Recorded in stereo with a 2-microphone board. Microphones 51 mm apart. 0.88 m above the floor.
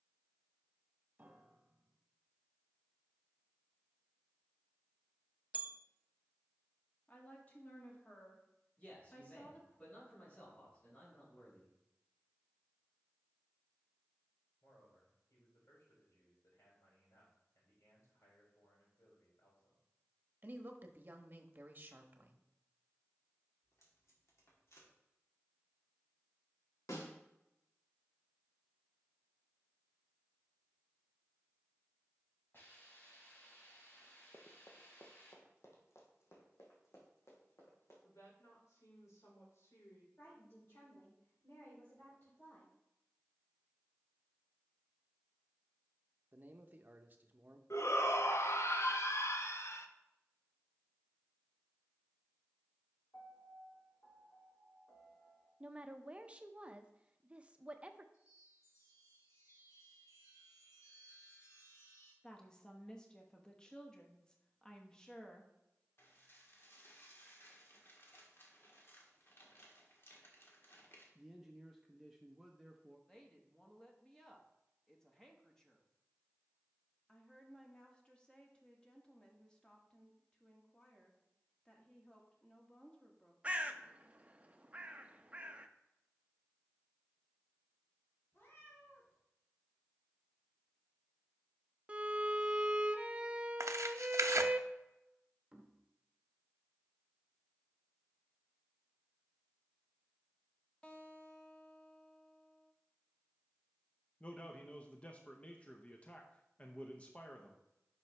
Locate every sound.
1.2 s a piano: 35° right (ahead or behind), 1.3 m
5.5 s a bell: 30° right (ahead or behind), 0.6 m
7.1 s a woman speaking: 30° left (ahead or behind), 1.9 m
8.8 s a man speaking: 25° left (ahead or behind), 5 m
14.6 s a man speaking: 75° left (ahead or behind), 4.5 m
20.4 s a woman speaking: 40° right (ahead or behind), 1.0 m
23.6 s tape being pulled: 70° left (ahead or behind), 2.5 m
26.9 s a snare drum: 75° left (ahead or behind), 1.9 m
32.5 s a hiss: 45° left (ahead or behind), 3 m
34.3 s running footsteps: 45° left (ahead or behind), 1.3 m; by 37.9 s 65° left (ahead or behind), 4 m
38.0 s a woman speaking: 75° left (ahead or behind), 3.5 m
40.2 s a woman speaking: 50° left (ahead or behind), 3 m
46.3 s a man speaking: 40° right (ahead or behind), 0.8 m
47.7 s a shout: 60° left (ahead or behind), 0.9 m
53.1 s a piano: 50° left (ahead or behind), 2.5 m
55.6 s a woman speaking: 25° right (ahead or behind), 0.6 m
58.1 s a chime: 75° left (ahead or behind), 2.5 m
62.2 s a woman speaking: 15° left (ahead or behind), 1.2 m
66.0 s dishes clattering: 50° left (ahead or behind), 1.7 m
71.2 s a man speaking: 5° right (ahead or behind), 0.7 m
73.1 s a woman speaking: 10° left (ahead or behind), 1.2 m
77.1 s a woman speaking: 15° left (ahead or behind), 1.6 m
83.4 s a bird: 25° right (ahead or behind), 0.6 m
88.3 s a cat meowing: 45° left (ahead or behind), 3 m
91.9 s a violin: 25° right (ahead or behind), 0.5 m
93.6 s tearing paper: 70° right (ahead or behind), 0.6 m
95.5 s knocking: 10° right (ahead or behind), 1.8 m
100.8 s a guitar: 20° left (ahead or behind), 1.2 m
104.2 s a man speaking: 25° left (ahead or behind), 0.8 m